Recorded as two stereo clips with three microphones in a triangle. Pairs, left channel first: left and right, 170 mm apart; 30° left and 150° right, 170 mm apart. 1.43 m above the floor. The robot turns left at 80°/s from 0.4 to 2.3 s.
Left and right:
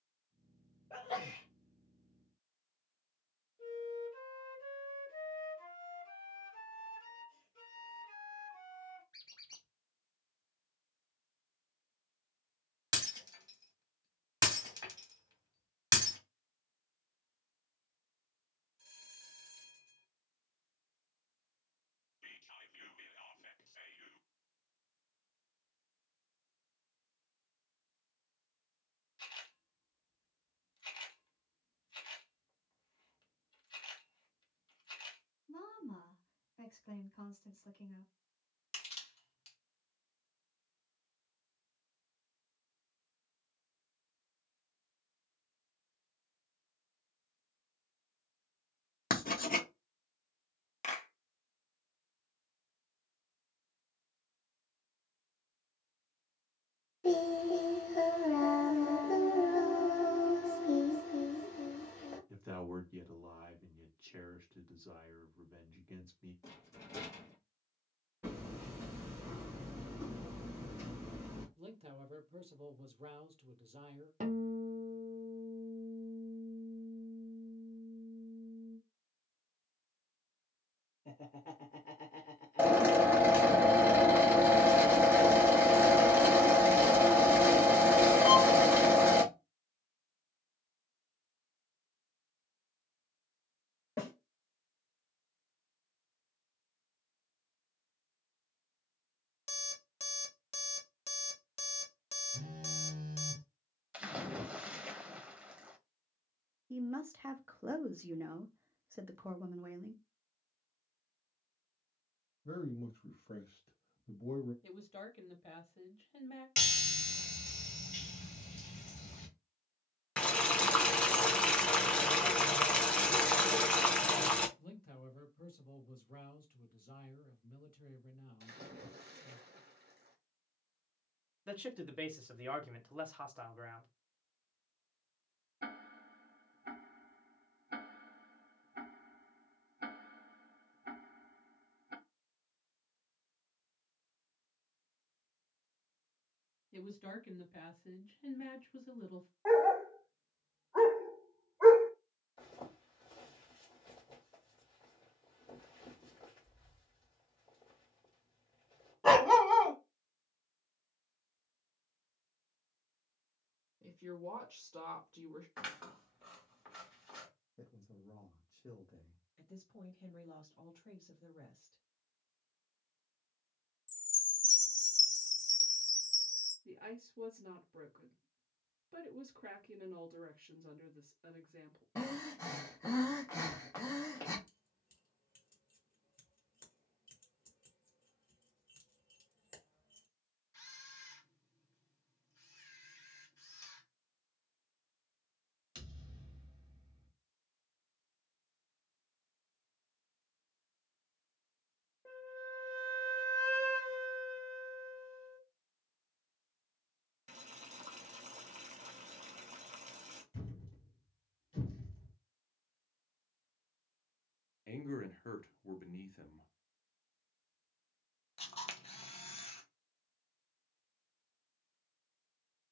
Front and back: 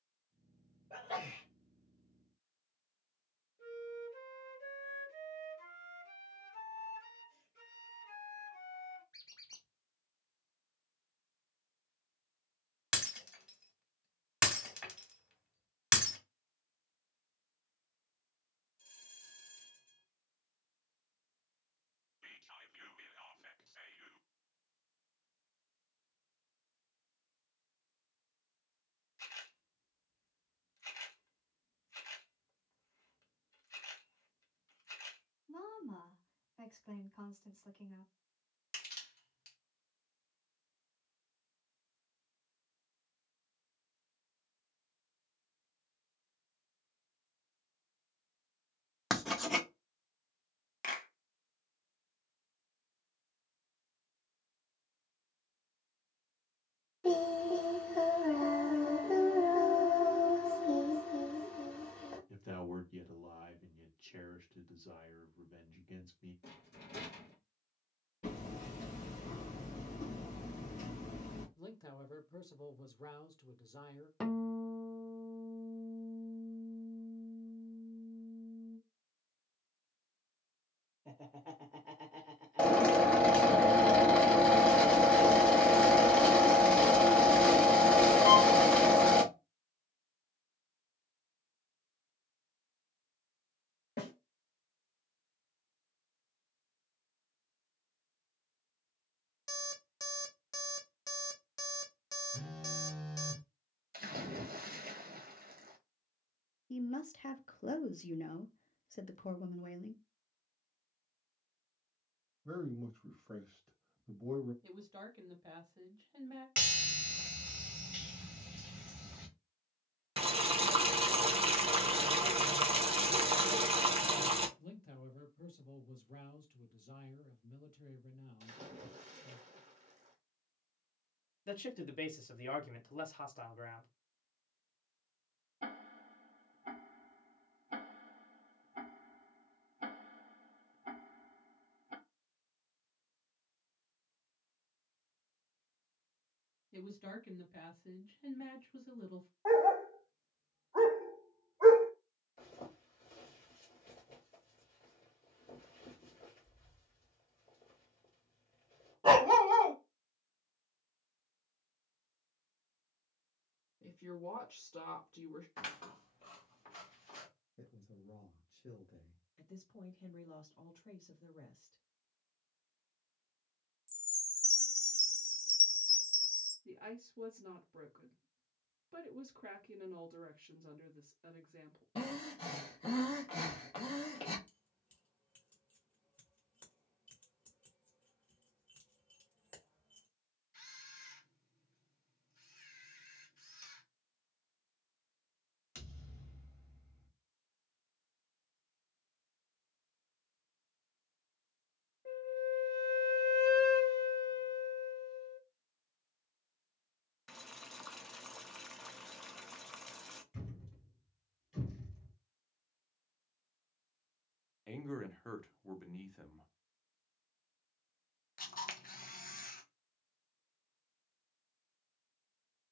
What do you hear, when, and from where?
0.9 s a sneeze: 155° left, 1.9 m; by 1.5 s 110° left, 1.9 m
3.6 s a flute: 30° left, 1.5 m
9.1 s a squeak: 65° left, 0.7 m
12.9 s breaking glass: 70° right, 1.3 m
18.8 s a bell: 5° right, 1.7 m
22.2 s whispering: 125° left, 0.5 m
29.2 s a camera shutter: 75° left, 0.7 m
35.5 s a woman speaking: 115° left, 1.1 m
38.7 s crushing: 40° left, 1.6 m
49.1 s writing: 120° left, 0.6 m
50.8 s a clap: 50° left, 0.7 m
57.0 s singing: 110° left, 1.0 m
62.3 s a man speaking: 15° right, 1.6 m
66.4 s a rattle: 20° left, 1.5 m
68.2 s hammering: 15° right, 1.2 m
71.6 s a man speaking: 40° right, 0.8 m
74.2 s a guitar: 55° right, 0.7 m
81.0 s laughter: 130° left, 0.8 m
82.6 s a drill: 40° right, 0.8 m
88.2 s a violin: 35° left, 0.8 m
94.0 s a snare drum: 20° left, 1.6 m
99.5 s an alarm clock: 85° left, 0.7 m
102.3 s a phone buzzing: 60° right, 0.6 m
103.9 s a splash: 170° right, 0.6 m
106.7 s a woman speaking: 15° right, 0.6 m
112.5 s a man speaking: 120° left, 1.1 m
114.6 s a woman speaking: 145° left, 0.8 m
116.6 s a chime: 130° left, 1.2 m
120.2 s boiling: 175° left, 0.5 m
124.6 s a man speaking: 65° left, 1.3 m
128.4 s a splash: 105° right, 0.7 m
131.5 s a man speaking: 10° right, 0.9 m
135.6 s ticking: 105° right, 0.7 m
146.7 s a woman speaking: 55° left, 1.7 m
149.4 s a dog barking: 160° right, 0.8 m
152.4 s a zipper: 40° left, 1.8 m
159.0 s a dog barking: 175° left, 1.1 m
163.8 s a woman speaking: 15° right, 1.0 m
165.6 s scissors: 5° right, 1.7 m
167.6 s a man speaking: 20° left, 0.9 m
169.4 s a woman speaking: 60° left, 1.3 m
173.9 s a chime: 110° right, 1.3 m
176.7 s a woman speaking: 120° right, 0.6 m
181.9 s breathing: 35° left, 1.1 m
184.5 s keys jangling: 110° left, 1.1 m
190.5 s a camera shutter: 25° left, 1.7 m
195.8 s a thud: 40° right, 1.2 m
202.1 s a flute: 15° left, 1.0 m
207.3 s boiling: 60° right, 0.5 m
210.3 s a thud: 125° left, 1.6 m
214.7 s a man speaking: 120° left, 0.7 m
218.4 s a camera shutter: 45° left, 0.6 m